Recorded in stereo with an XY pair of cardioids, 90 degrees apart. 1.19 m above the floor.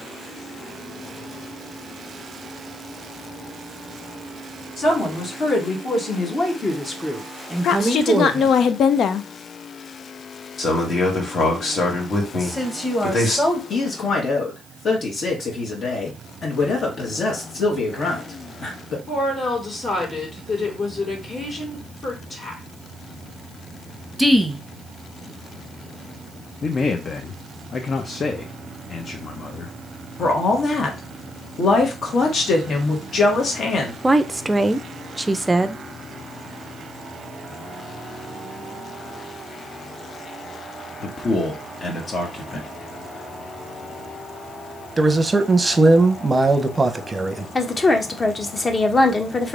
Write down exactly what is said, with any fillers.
Someone was hurriedly forcing his way through this group and Perhaps coming you did not know I had been there. Some of the other frogs started with me. Since you are so... He is quite old. thirty-six if he's a day, and would ever possessed Sylvia Grant. But Parnell decided that it was an occasion for tact. D. It may have been. I cannot say, answered my mother. For all that, life clutched at him with jealous hand. Quite straight, she said. The pool and its occupant. There is a certain slim, mild apothecary. As the tourist approaches the city of London for the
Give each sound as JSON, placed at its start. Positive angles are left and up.
{"t": 4.8, "sound": "a woman speaking", "azimuth_deg": 55, "distance_m": 2.0}
{"t": 7.6, "sound": "a woman speaking", "azimuth_deg": 70, "distance_m": 0.6}
{"t": 10.6, "sound": "a man speaking", "azimuth_deg": 60, "distance_m": 2.0}
{"t": 12.4, "sound": "a woman speaking", "azimuth_deg": 25, "distance_m": 1.4}
{"t": 13.7, "sound": "a man speaking", "azimuth_deg": 65, "distance_m": 1.7}
{"t": 19.1, "sound": "a woman speaking", "azimuth_deg": 50, "distance_m": 1.9}
{"t": 24.2, "sound": "a woman speaking", "azimuth_deg": 0, "distance_m": 0.9}
{"t": 26.6, "sound": "a man speaking", "azimuth_deg": 45, "distance_m": 0.6}
{"t": 30.2, "sound": "a woman speaking", "azimuth_deg": 60, "distance_m": 1.5}
{"t": 34.0, "sound": "a woman speaking", "azimuth_deg": -15, "distance_m": 0.5}
{"t": 41.0, "sound": "a man speaking", "azimuth_deg": 50, "distance_m": 1.0}
{"t": 45.0, "sound": "a man speaking", "azimuth_deg": -20, "distance_m": 0.8}
{"t": 47.5, "sound": "a woman speaking", "azimuth_deg": 35, "distance_m": 1.0}